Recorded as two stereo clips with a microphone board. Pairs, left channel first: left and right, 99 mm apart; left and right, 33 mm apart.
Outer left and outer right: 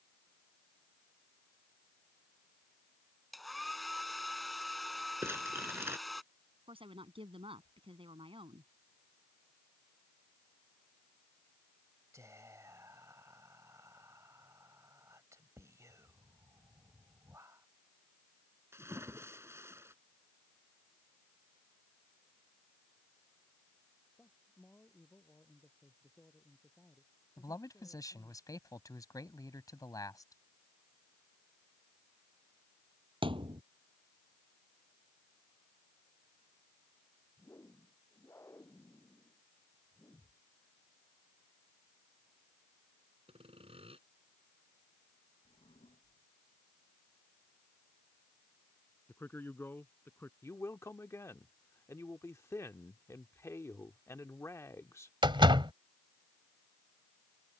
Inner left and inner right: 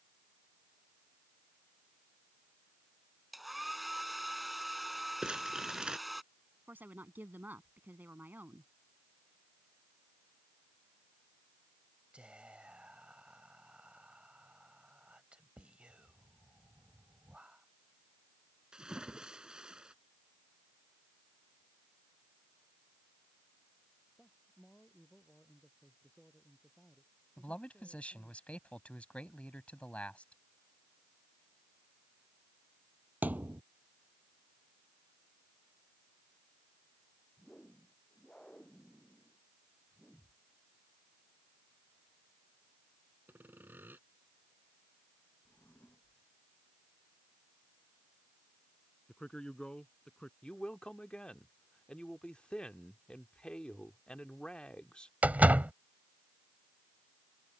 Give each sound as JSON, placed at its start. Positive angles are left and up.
{"t": 3.3, "sound": "a hair dryer", "side_deg": 0}
{"t": 5.2, "sound": "crumpling", "side_deg": -25}
{"t": 6.7, "sound": "a woman speaking", "side_deg": -65}
{"t": 12.1, "sound": "whispering", "side_deg": -30}
{"t": 18.7, "sound": "a splash", "side_deg": -25}
{"t": 24.2, "sound": "a man speaking", "side_deg": 20}
{"t": 27.4, "sound": "a man speaking", "side_deg": 35}
{"t": 33.2, "sound": "a thud", "side_deg": -60}
{"t": 37.4, "sound": "a whoosh", "side_deg": 30}
{"t": 43.3, "sound": "sawing", "side_deg": -80}
{"t": 45.5, "sound": "a drawer", "side_deg": 80}
{"t": 49.1, "sound": "a man speaking", "side_deg": 20}
{"t": 50.4, "sound": "a man speaking", "side_deg": 30}
{"t": 55.2, "sound": "a door slam", "side_deg": -55}